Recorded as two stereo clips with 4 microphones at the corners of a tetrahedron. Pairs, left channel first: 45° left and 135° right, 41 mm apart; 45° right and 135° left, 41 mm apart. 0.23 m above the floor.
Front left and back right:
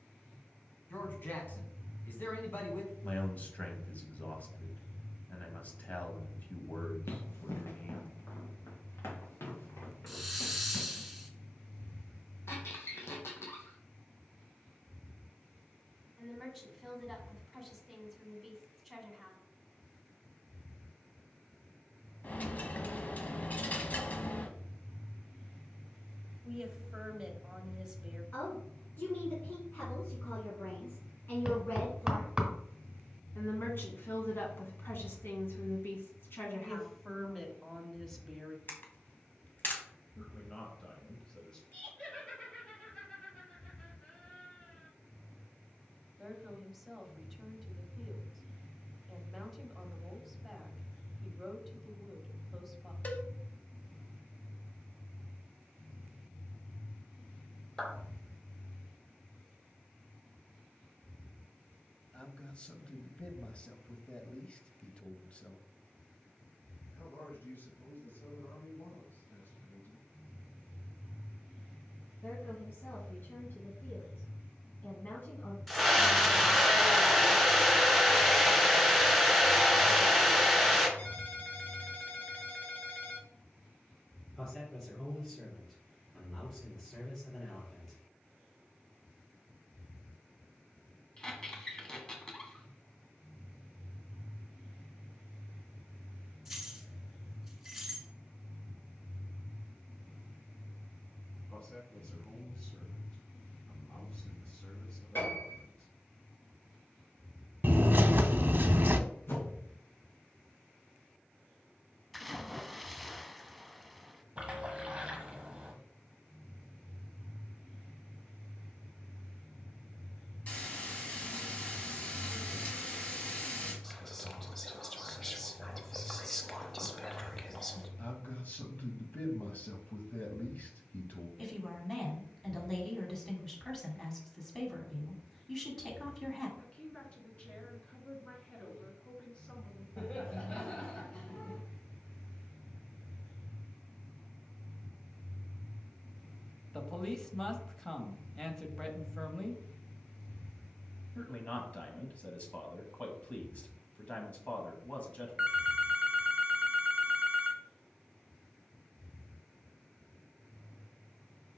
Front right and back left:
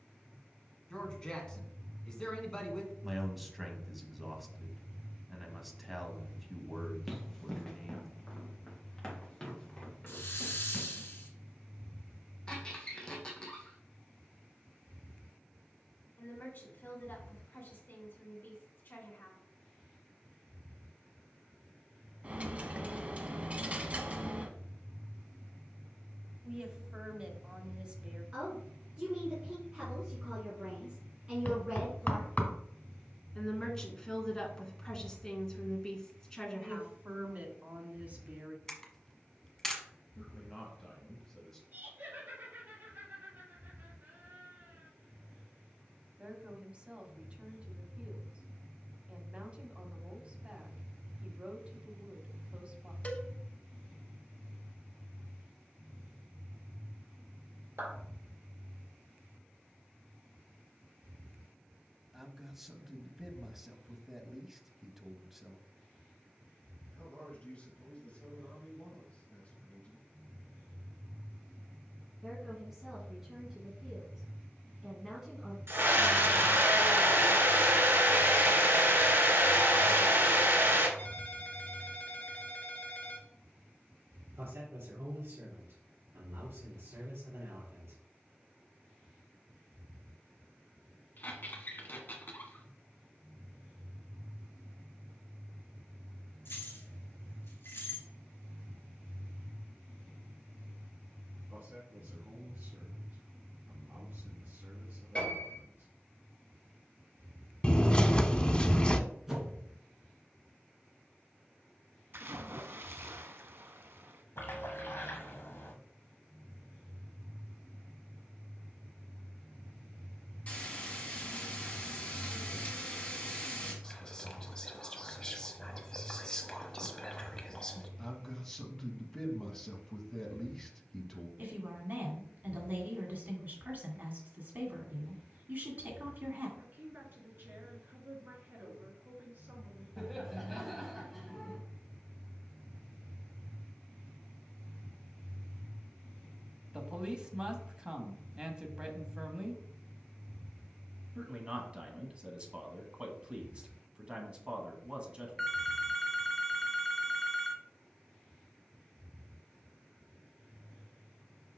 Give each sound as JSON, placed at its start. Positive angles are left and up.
{"t": 0.9, "sound": "a man speaking", "azimuth_deg": 20, "distance_m": 2.0}
{"t": 3.0, "sound": "a man speaking", "azimuth_deg": 45, "distance_m": 1.4}
{"t": 7.1, "sound": "running footsteps", "azimuth_deg": 40, "distance_m": 2.5}
{"t": 10.1, "sound": "a hiss", "azimuth_deg": -45, "distance_m": 1.3}
{"t": 12.5, "sound": "a squeak", "azimuth_deg": 25, "distance_m": 1.6}
{"t": 16.2, "sound": "a woman speaking", "azimuth_deg": -45, "distance_m": 2.0}
{"t": 22.2, "sound": "a dropped coin", "azimuth_deg": 85, "distance_m": 0.7}
{"t": 26.4, "sound": "a woman speaking", "azimuth_deg": 170, "distance_m": 1.2}
{"t": 28.3, "sound": "a woman speaking", "azimuth_deg": 75, "distance_m": 2.0}
{"t": 31.4, "sound": "knocking", "azimuth_deg": -70, "distance_m": 1.3}
{"t": 33.4, "sound": "a woman speaking", "azimuth_deg": 30, "distance_m": 1.9}
{"t": 36.5, "sound": "a woman speaking", "azimuth_deg": 125, "distance_m": 1.4}
{"t": 38.7, "sound": "a camera shutter", "azimuth_deg": 25, "distance_m": 1.2}
{"t": 40.2, "sound": "a man speaking", "azimuth_deg": 15, "distance_m": 1.2}
{"t": 41.7, "sound": "laughter", "azimuth_deg": 100, "distance_m": 3.0}
{"t": 46.2, "sound": "a woman speaking", "azimuth_deg": 140, "distance_m": 1.2}
{"t": 53.0, "sound": "a cowbell", "azimuth_deg": 0, "distance_m": 0.7}
{"t": 57.8, "sound": "a clap", "azimuth_deg": 125, "distance_m": 3.5}
{"t": 62.1, "sound": "a man speaking", "azimuth_deg": 60, "distance_m": 1.0}
{"t": 66.9, "sound": "a man speaking", "azimuth_deg": 15, "distance_m": 3.5}
{"t": 72.2, "sound": "a woman speaking", "azimuth_deg": 55, "distance_m": 1.8}
{"t": 75.7, "sound": "a scream", "azimuth_deg": 130, "distance_m": 2.5}
{"t": 81.0, "sound": "a ringtone", "azimuth_deg": 0, "distance_m": 1.6}
{"t": 84.4, "sound": "a man speaking", "azimuth_deg": 120, "distance_m": 3.0}
{"t": 91.2, "sound": "a squeak", "azimuth_deg": -25, "distance_m": 1.4}
{"t": 96.5, "sound": "keys jangling", "azimuth_deg": -50, "distance_m": 1.8}
{"t": 101.5, "sound": "a man speaking", "azimuth_deg": 95, "distance_m": 2.5}
{"t": 105.2, "sound": "a piano", "azimuth_deg": 15, "distance_m": 3.5}
{"t": 107.6, "sound": "a bird", "azimuth_deg": -105, "distance_m": 0.6}
{"t": 109.3, "sound": "a whoosh", "azimuth_deg": 55, "distance_m": 3.0}
{"t": 112.1, "sound": "a splash", "azimuth_deg": 135, "distance_m": 0.6}
{"t": 114.4, "sound": "a splash", "azimuth_deg": -70, "distance_m": 1.3}
{"t": 120.5, "sound": "frying", "azimuth_deg": 0, "distance_m": 2.5}
{"t": 123.8, "sound": "whispering", "azimuth_deg": -25, "distance_m": 0.9}
{"t": 128.0, "sound": "a man speaking", "azimuth_deg": 30, "distance_m": 1.4}
{"t": 131.4, "sound": "a woman speaking", "azimuth_deg": 125, "distance_m": 2.0}
{"t": 136.6, "sound": "a woman speaking", "azimuth_deg": 110, "distance_m": 2.5}
{"t": 140.0, "sound": "laughter", "azimuth_deg": 50, "distance_m": 1.2}
{"t": 146.7, "sound": "a man speaking", "azimuth_deg": 105, "distance_m": 1.0}
{"t": 151.2, "sound": "a man speaking", "azimuth_deg": 85, "distance_m": 1.5}
{"t": 155.4, "sound": "a phone ringing", "azimuth_deg": -115, "distance_m": 0.8}